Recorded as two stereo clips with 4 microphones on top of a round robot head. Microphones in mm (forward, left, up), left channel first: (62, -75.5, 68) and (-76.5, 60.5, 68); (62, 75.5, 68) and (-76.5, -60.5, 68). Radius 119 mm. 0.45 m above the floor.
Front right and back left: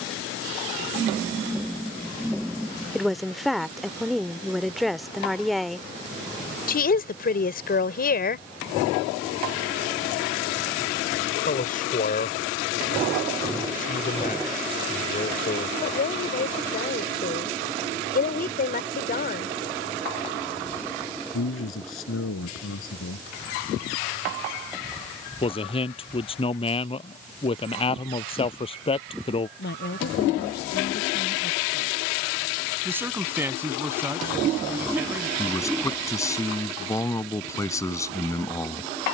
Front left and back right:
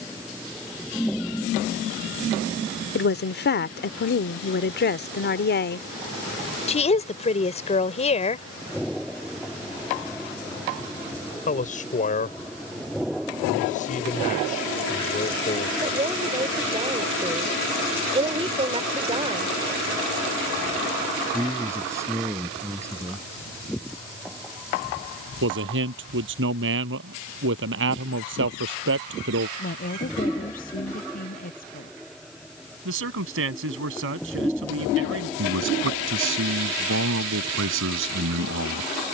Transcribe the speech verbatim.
It was, in fact, Eponine who had addressed Thénardier. She is the prettiest girl here. Tell us, Squire. See the match. But where are they to go, please? In a week they must be gone. He was exterior possible. Was a hint which no man with an atom of self-respect could open. My elder brother seemed to be expert. The circumstances were such. He was quick to see vulnerable places in them all.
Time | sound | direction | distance
3.0 | a woman speaking | 45° left | ?
6.7 | a woman speaking | 10° right | ?
11.5 | a man speaking | straight ahead | ?
15.8 | a woman speaking | 75° right | ?
21.3 | a man speaking | 60° right | ?
25.4 | a man speaking | 110° right | ?
29.6 | a woman speaking | 5° right | ?
32.9 | a man speaking | 145° right | ?
35.4 | a man speaking | 120° right | ?